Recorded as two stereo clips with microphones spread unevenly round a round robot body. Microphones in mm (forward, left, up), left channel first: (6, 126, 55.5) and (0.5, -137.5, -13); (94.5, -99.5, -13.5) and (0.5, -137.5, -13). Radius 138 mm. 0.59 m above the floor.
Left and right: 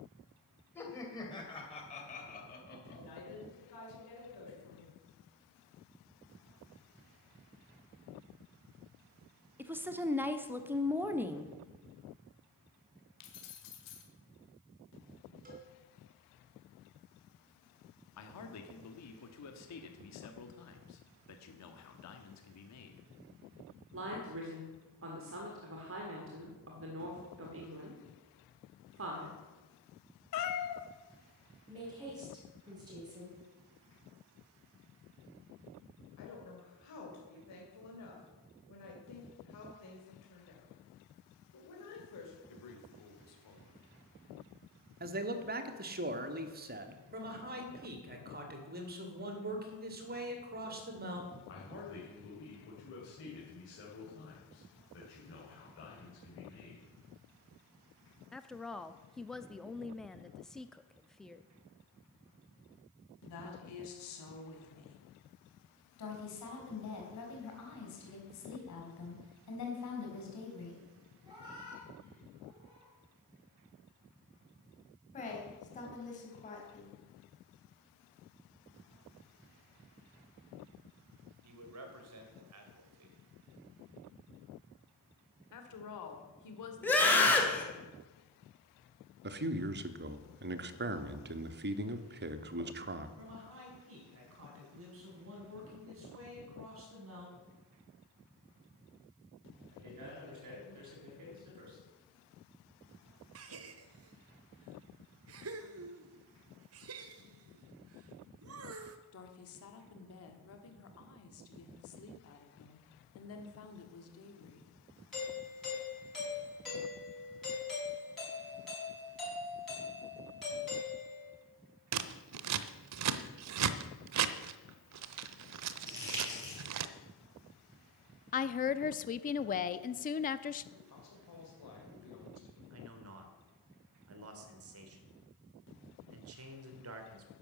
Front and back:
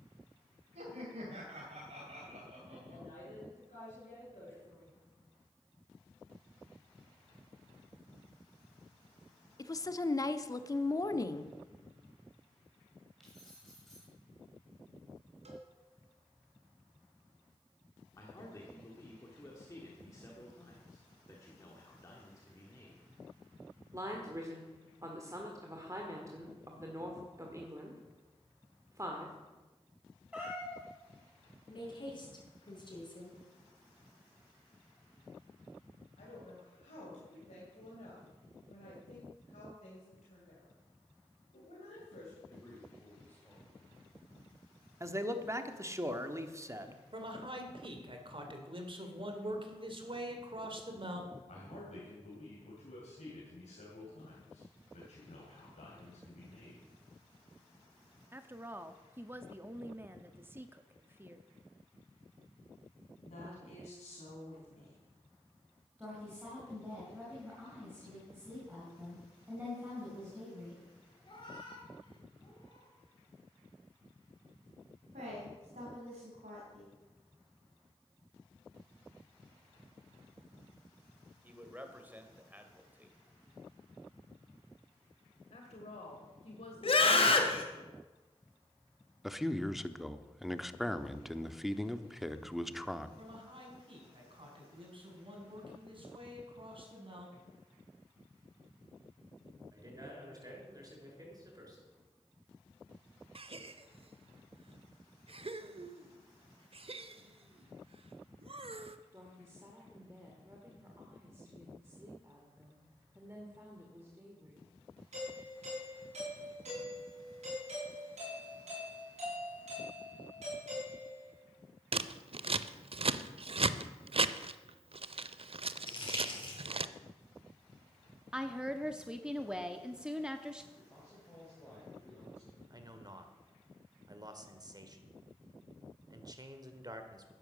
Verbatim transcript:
Leider die falsche Lehre. It was such a nice looking morning. I hardly can believe what you have stated to me several times, that you know how diamonds can be made. Lines written on the summit of a high mountain of the north of England. Five. Make haste, Prince Jason. I don't know how to be thankful enough when I think how things have turned out. But when I first agreed with this phone. As they looked back at the shore, Leif said, "From a high peak, I caught a glimpse of one working this way across the mountain." I hardly can believe what you have stated to me several times, that you know how diamonds can be made. After all, he was the only man that the sea cook had feared. That is so with me. Dorothy sat up in bed, rubbing her eyes to get the sleep out of them, and then found it was daybreak. Pray, stop and listen quietly. He would represent the Admiralty. After all, he was the... A few years ago, an experiment in the feeding of pigs was tried. From a high peak, I caught a glimpse of one working this way across the mountain. I did not understand their significance at first. Dorothy sat up in bed, rubbing her eyes to get the sleep out of them, and then found it was daybreak. I heard her sweeping away, and soon after she... I know not. I lost sensation, and chains of darkness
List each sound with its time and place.
0.8 s laughter: 175° left, 3 m; by 3.0 s 145° left, 3.5 m
2.9 s a woman speaking: 70° left, 6 m
9.6 s a woman speaking: 25° right, 0.9 m
13.2 s keys jangling: 110° left, 2 m
15.4 s a cowbell: 150° right, 2.5 m
18.2 s a man speaking: 80° left, 1.5 m
23.9 s a woman speaking: 105° right, 1.7 m
30.3 s a cat meowing: 115° left, 1.3 m
31.7 s a woman speaking: 20° right, 5.5 m
36.2 s a woman speaking: 55° left, 2.5 m
42.5 s a man speaking: 100° left, 3 m
45.0 s a man speaking: 105° right, 1.3 m
47.1 s a man speaking: 135° right, 2.5 m
51.5 s a man speaking: 40° left, 3.5 m
58.3 s a woman speaking: 145° right, 0.5 m
63.2 s a woman speaking: 60° left, 4 m
66.0 s a woman speaking: 120° left, 4.5 m
71.2 s a cat meowing: 20° right, 4.5 m
75.1 s a woman speaking: 155° left, 3.5 m
81.4 s a man speaking: 85° right, 2.5 m
85.5 s a woman speaking: 65° left, 2 m
86.8 s a scream: straight ahead, 3 m
89.2 s a man speaking: 70° right, 1.0 m
93.2 s a man speaking: 125° right, 5 m
99.7 s a man speaking: 105° right, 7 m
103.3 s a gasp: 130° right, 0.9 m
109.1 s a woman speaking: 125° left, 2.0 m
115.1 s a doorbell: straight behind, 6 m
121.9 s scissors: 125° right, 0.7 m
125.9 s crumpling: 15° right, 5 m
128.3 s a woman speaking: 135° left, 0.5 m
130.7 s a man speaking: 100° left, 3 m
132.7 s a man speaking: 110° right, 1.7 m